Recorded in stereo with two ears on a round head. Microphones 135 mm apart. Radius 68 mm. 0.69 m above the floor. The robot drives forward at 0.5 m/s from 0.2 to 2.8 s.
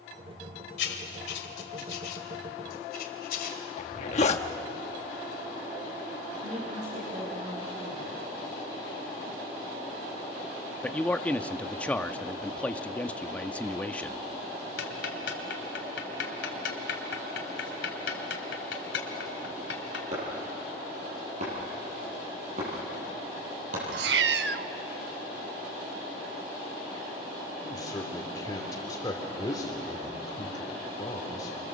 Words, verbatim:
But you are innocent of the charge that has been placed against you by insinuation. You certainly can't expect wisdom from country laws.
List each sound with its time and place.
0.8 s writing: 80° left, 2.5 m; by 3.6 s 65° left (ahead or behind), 2.5 m
3.8 s a zipper: 45° left (ahead or behind), 1.3 m
6.4 s a woman speaking: 50° right (ahead or behind), 4 m
10.8 s a man speaking: 10° left (ahead or behind), 0.8 m
14.8 s ticking: 85° left, 3 m
20.1 s chopping: 50° right (ahead or behind), 8.5 m
23.9 s a cat meowing: 75° right (ahead or behind), 0.7 m
27.6 s a man speaking: 25° left (ahead or behind), 2.5 m